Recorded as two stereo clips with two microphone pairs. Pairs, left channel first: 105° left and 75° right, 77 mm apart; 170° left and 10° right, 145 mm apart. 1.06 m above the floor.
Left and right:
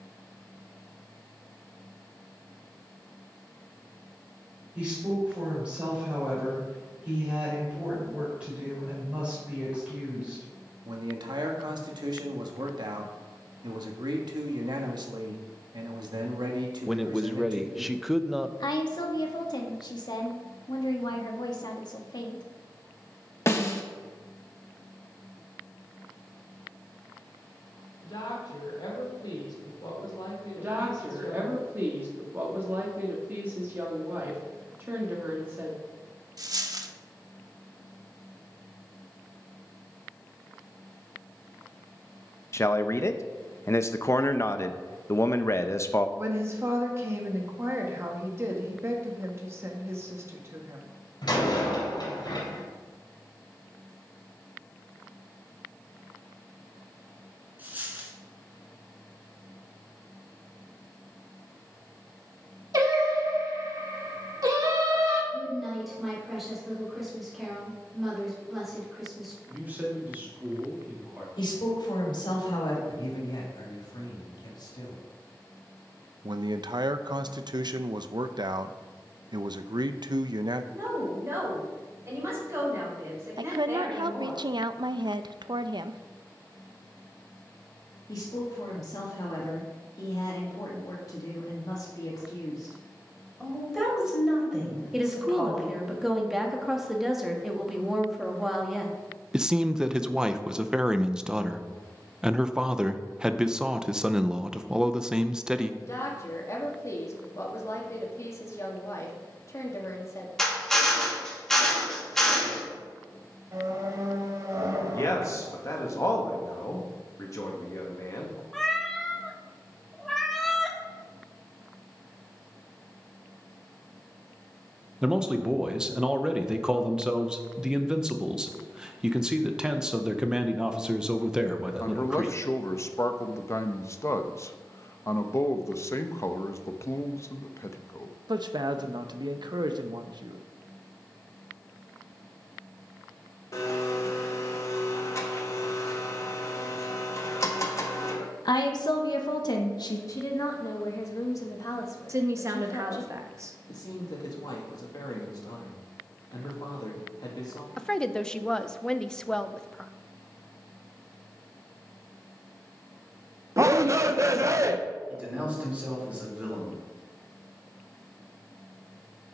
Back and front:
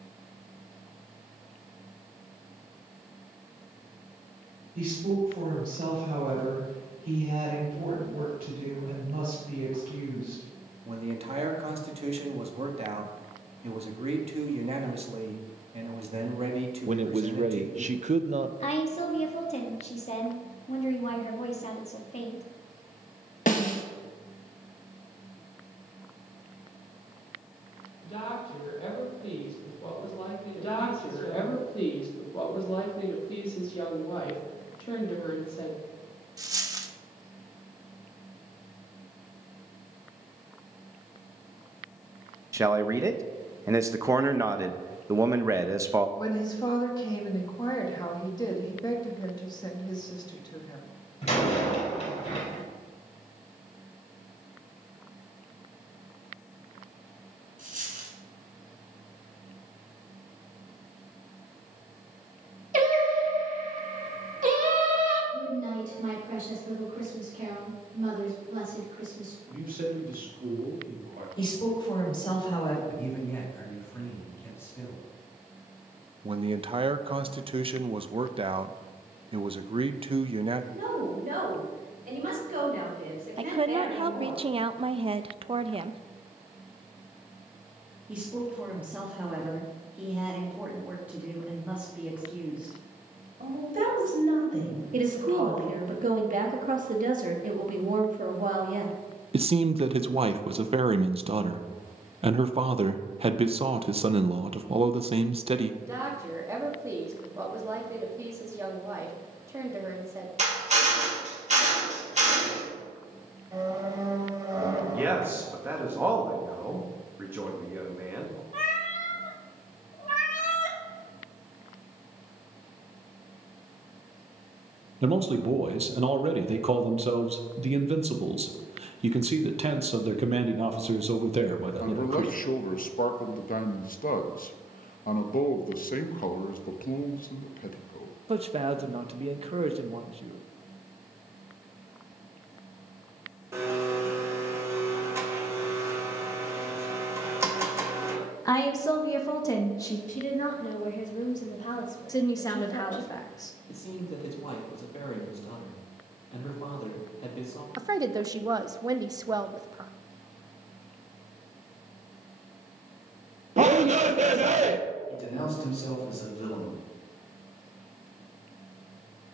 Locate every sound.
4.8 s a woman speaking: straight ahead, 4 m
10.8 s a man speaking: 55° right, 1.5 m
16.9 s a man speaking: 15° left, 0.6 m
18.6 s a woman speaking: 130° left, 1.5 m
23.5 s a snare drum: 155° left, 1.2 m
28.0 s a woman speaking: 125° left, 3 m
30.6 s a woman speaking: 135° right, 1.5 m
36.4 s a dropped coin: 70° right, 0.8 m
42.5 s a man speaking: 55° left, 0.6 m
46.2 s a woman speaking: 130° right, 1.5 m
51.2 s a door slam: 130° left, 3.5 m
57.6 s a dropped coin: 10° right, 2.5 m
62.7 s singing: 35° right, 1.6 m
65.3 s a woman speaking: 15° left, 3 m
69.5 s a man speaking: 5° right, 2.5 m
71.4 s a woman speaking: 115° left, 3 m
72.9 s a man speaking: 100° left, 2.5 m
76.2 s a man speaking: 60° right, 0.6 m
80.7 s a woman speaking: 20° right, 4 m
83.4 s a woman speaking: 60° right, 0.5 m
88.1 s a woman speaking: 70° left, 1.7 m
93.4 s a woman speaking: 10° left, 4 m
94.9 s a woman speaking: 15° left, 1.6 m
99.3 s a man speaking: 5° left, 0.5 m
105.8 s a woman speaking: 60° left, 1.9 m
110.4 s a drill: 25° left, 2 m
113.5 s a squeak: 65° right, 1.1 m
114.9 s a man speaking: 65° left, 1.8 m
118.5 s a cat meowing: 165° right, 1.0 m
125.0 s a man speaking: 5° left, 0.7 m
131.8 s a man speaking: 155° left, 0.7 m
138.3 s a man speaking: 55° right, 0.7 m
143.5 s a blender: 60° left, 1.2 m
148.4 s a woman speaking: 105° left, 1.0 m
150.1 s a woman speaking: 145° left, 1.3 m
152.1 s a woman speaking: 125° right, 0.9 m
153.7 s a man speaking: 130° left, 2 m
157.8 s a woman speaking: 35° left, 0.5 m
163.6 s a shout: 30° right, 0.5 m
165.1 s a man speaking: 145° right, 3.5 m